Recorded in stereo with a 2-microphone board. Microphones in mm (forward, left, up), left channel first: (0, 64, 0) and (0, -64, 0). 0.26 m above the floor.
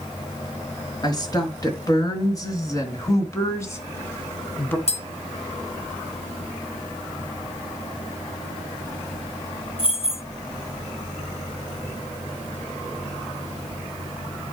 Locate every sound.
1.0 s a woman speaking: 30° left (ahead or behind), 4 m; by 4.8 s 15° left (ahead or behind), 2.5 m
4.9 s tapping: 55° left (ahead or behind), 2.5 m
9.8 s keys jangling: 45° left (ahead or behind), 4.5 m